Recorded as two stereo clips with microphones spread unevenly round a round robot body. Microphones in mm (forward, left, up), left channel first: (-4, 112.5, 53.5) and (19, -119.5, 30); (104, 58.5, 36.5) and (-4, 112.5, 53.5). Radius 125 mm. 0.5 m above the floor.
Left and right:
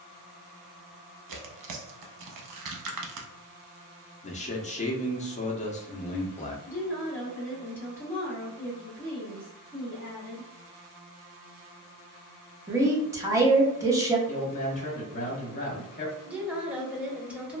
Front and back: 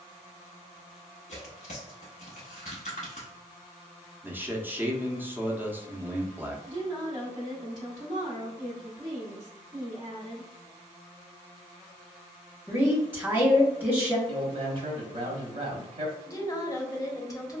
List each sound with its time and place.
1.3 s tearing paper: 85° right, 0.6 m
4.2 s a man speaking: 80° left, 0.7 m
6.7 s a woman speaking: straight behind, 1.0 m
12.7 s a woman speaking: 130° right, 0.9 m
14.3 s a man speaking: 130° left, 1.1 m
16.2 s a woman speaking: 10° right, 0.9 m